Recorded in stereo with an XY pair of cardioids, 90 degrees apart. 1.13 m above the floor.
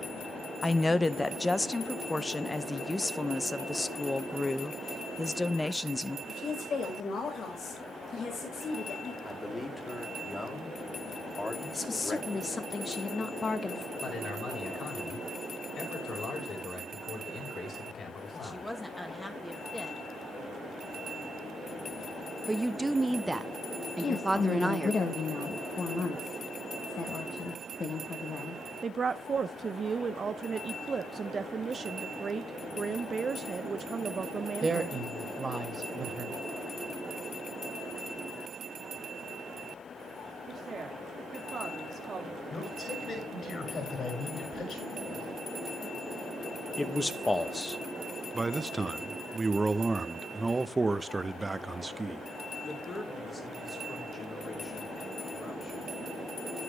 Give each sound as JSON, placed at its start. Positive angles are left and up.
{"t": 0.6, "sound": "a woman speaking", "azimuth_deg": 20, "distance_m": 0.7}
{"t": 6.3, "sound": "a woman speaking", "azimuth_deg": 65, "distance_m": 5.0}
{"t": 9.2, "sound": "a man speaking", "azimuth_deg": 25, "distance_m": 2.5}
{"t": 11.7, "sound": "a woman speaking", "azimuth_deg": 35, "distance_m": 1.5}
{"t": 14.0, "sound": "a man speaking", "azimuth_deg": 55, "distance_m": 5.5}
{"t": 18.3, "sound": "a woman speaking", "azimuth_deg": 10, "distance_m": 1.6}
{"t": 22.5, "sound": "a woman speaking", "azimuth_deg": -15, "distance_m": 0.8}
{"t": 24.0, "sound": "a woman speaking", "azimuth_deg": 50, "distance_m": 1.4}
{"t": 28.8, "sound": "a woman speaking", "azimuth_deg": -45, "distance_m": 0.5}
{"t": 34.6, "sound": "a man speaking", "azimuth_deg": -35, "distance_m": 2.5}
{"t": 40.5, "sound": "a woman speaking", "azimuth_deg": -45, "distance_m": 2.0}
{"t": 42.5, "sound": "a man speaking", "azimuth_deg": 50, "distance_m": 6.5}
{"t": 46.8, "sound": "a man speaking", "azimuth_deg": 20, "distance_m": 0.9}
{"t": 48.3, "sound": "a man speaking", "azimuth_deg": -25, "distance_m": 0.9}
{"t": 52.6, "sound": "a man speaking", "azimuth_deg": 50, "distance_m": 3.0}